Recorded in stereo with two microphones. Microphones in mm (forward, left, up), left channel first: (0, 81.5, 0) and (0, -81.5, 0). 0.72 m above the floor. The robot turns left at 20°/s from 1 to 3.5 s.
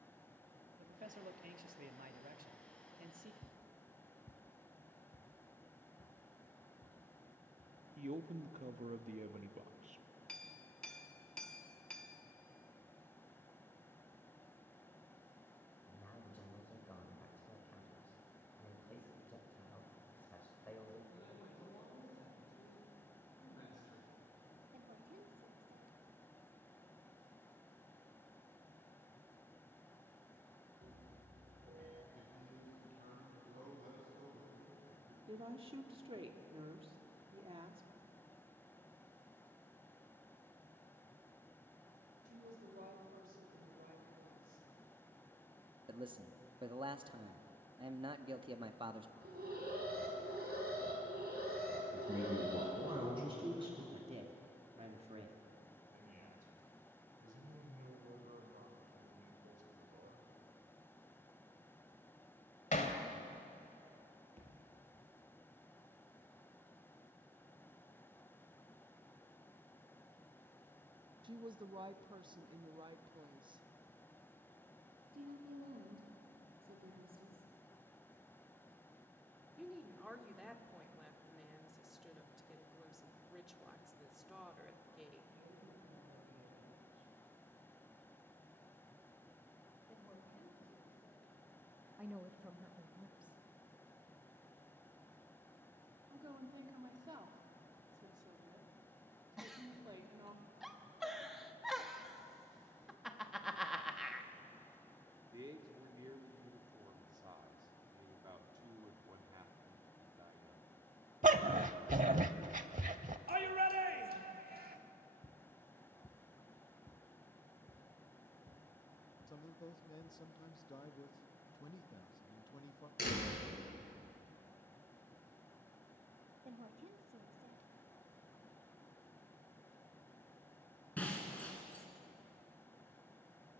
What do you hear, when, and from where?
0.8 s a man speaking: 65° right, 0.9 m; by 3.3 s 110° right, 0.9 m
3.4 s footsteps: 20° right (ahead or behind), 0.8 m; by 7.7 s 75° left (ahead or behind), 4.5 m
8.0 s a man speaking: 50° right (ahead or behind), 0.7 m
10.3 s a clink: 5° left (ahead or behind), 1.1 m
15.9 s a man speaking: 10° left (ahead or behind), 3 m
21.1 s a man speaking: 25° left (ahead or behind), 6.5 m
24.7 s a woman speaking: 60° right (ahead or behind), 1.7 m
30.8 s a piano: 65° right (ahead or behind), 2 m
32.1 s a man speaking: 55° right (ahead or behind), 8.5 m
35.3 s a woman speaking: 35° right (ahead or behind), 1.4 m
42.2 s a woman speaking: 65° right (ahead or behind), 3.5 m
45.9 s a man speaking: 30° right (ahead or behind), 0.9 m
49.2 s an alarm: 80° right, 4 m
51.9 s a man speaking: 30° right (ahead or behind), 7 m
53.9 s a man speaking: 40° right (ahead or behind), 1.5 m
55.9 s a man speaking: 55° right (ahead or behind), 3 m
62.7 s hammering: 50° left (ahead or behind), 2.0 m
64.4 s a thud: 45° right (ahead or behind), 4 m
71.2 s a woman speaking: 30° right (ahead or behind), 0.6 m
75.1 s a woman speaking: 65° right (ahead or behind), 1.6 m
79.6 s a woman speaking: 5° right (ahead or behind), 1.4 m
85.3 s a man speaking: 45° right (ahead or behind), 4.5 m
89.9 s a woman speaking: 10° left (ahead or behind), 3.5 m
92.0 s a woman speaking: 10° right (ahead or behind), 0.7 m
96.1 s a woman speaking: 25° right (ahead or behind), 1.4 m
99.4 s a giggle: 5° right (ahead or behind), 1.1 m
105.3 s a man speaking: 25° right (ahead or behind), 1.4 m
111.2 s a dog barking: 55° right (ahead or behind), 0.7 m
113.3 s a shout: 70° right (ahead or behind), 1.6 m
115.2 s footsteps: 45° left (ahead or behind), 1.3 m; by 120.1 s 45° right (ahead or behind), 3.5 m
119.3 s a man speaking: 25° left (ahead or behind), 0.6 m
123.0 s a door slam: 80° left, 5.5 m
126.5 s a woman speaking: 45° right (ahead or behind), 0.8 m
131.0 s breaking glass: 10° left (ahead or behind), 2.5 m